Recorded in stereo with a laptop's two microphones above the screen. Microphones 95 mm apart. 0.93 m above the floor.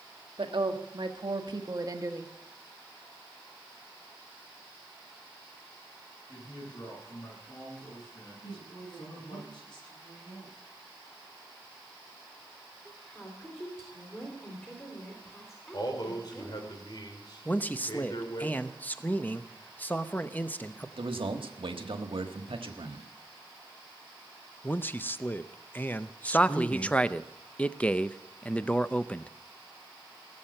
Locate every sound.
0.4 s a woman speaking: 70° right (ahead or behind), 1.7 m; by 2.3 s 35° right (ahead or behind), 1.4 m
6.3 s a man speaking: 55° left (ahead or behind), 8.5 m
8.4 s a woman speaking: 55° left (ahead or behind), 9 m
12.8 s a woman speaking: 25° left (ahead or behind), 3 m
15.7 s a man speaking: 50° left (ahead or behind), 4 m
17.4 s a man speaking: 20° left (ahead or behind), 0.9 m
21.0 s a man speaking: 75° right (ahead or behind), 1.3 m
24.6 s a man speaking: 20° left (ahead or behind), 0.6 m
26.2 s a man speaking: 15° left (ahead or behind), 0.5 m